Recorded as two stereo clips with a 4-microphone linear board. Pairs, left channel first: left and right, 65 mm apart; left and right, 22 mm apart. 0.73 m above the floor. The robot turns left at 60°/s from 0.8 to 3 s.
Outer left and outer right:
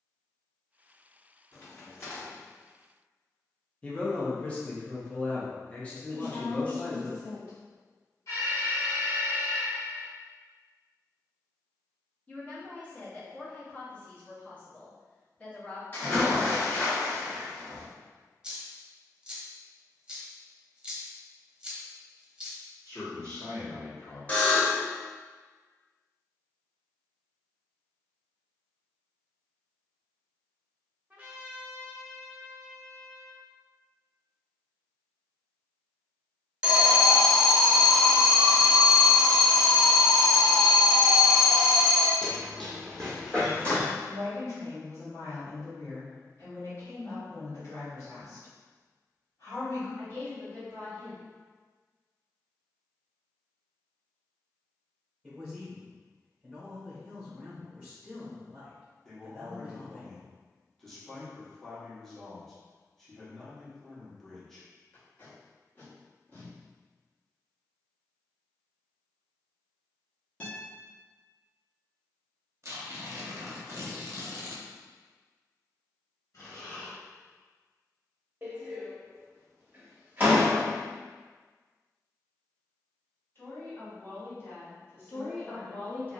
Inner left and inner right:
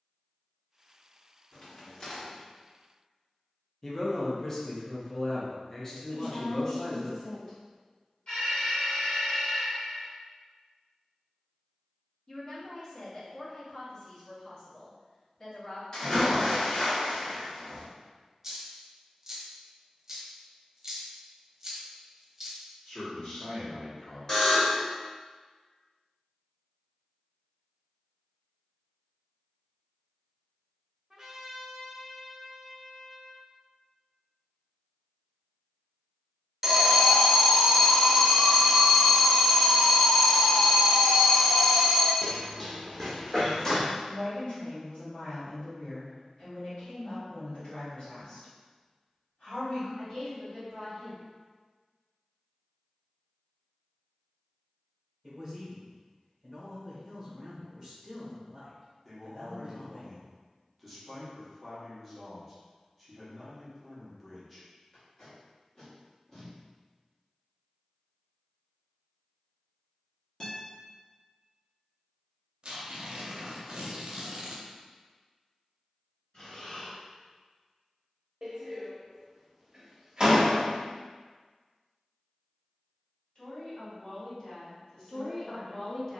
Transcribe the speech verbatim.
He rode on briskly through a full hour, anxiously watching both Entscheidung sides of the. dieses End. You remember I said that four hypotheses were possible. That the rock Certain cyanide compounds. The wagon train was a mile in the rear, and when it came up, one of the drivers asked, "How are we g-" I gave him a good broad hint. It was evening, and all the hills around them were still in the light. They were already alone. Despite her flabby resolves, she had not yet learned bridge. Story of Wally Dad, the Story of Wally Dad.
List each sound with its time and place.
1.5 s a crack: 115° left, 1.5 m; by 2.4 s 65° left, 1.5 m
3.8 s a man speaking: 20° left (ahead or behind), 0.6 m
6.1 s a woman speaking: 20° left (ahead or behind), 1.6 m
8.3 s an alarm: 50° left (ahead or behind), 1.0 m
12.3 s a woman speaking: 20° left (ahead or behind), 0.9 m
15.9 s a splash: 30° left (ahead or behind), 1.6 m
18.4 s a dropped coin: 15° right (ahead or behind), 0.6 m
22.9 s a man speaking: 55° left (ahead or behind), 1.3 m
24.3 s a buzzer: 25° left (ahead or behind), 0.9 m
31.1 s a trumpet: 25° right (ahead or behind), 0.7 m
36.6 s an alarm: 15° right (ahead or behind), 0.7 m
42.2 s running footsteps: 5° right (ahead or behind), 1.0 m; by 43.8 s 25° left (ahead or behind), 1.5 m
44.1 s a woman speaking: 55° left (ahead or behind), 1.6 m
50.0 s a woman speaking: 40° left (ahead or behind), 1.9 m
55.2 s a man speaking: 10° right (ahead or behind), 1.2 m
59.0 s a man speaking: 5° left (ahead or behind), 1.0 m
64.9 s tape being pulled: 30° left (ahead or behind), 1.3 m
70.4 s a guitar: 20° left (ahead or behind), 1.0 m
72.6 s tearing paper: 45° right (ahead or behind), 0.6 m
76.3 s breathing: 60° left (ahead or behind), 1.4 m
78.4 s a door slam: 30° right (ahead or behind), 0.8 m
83.3 s a woman speaking: 40° left (ahead or behind), 1.8 m
85.1 s a woman speaking: 25° left (ahead or behind), 1.0 m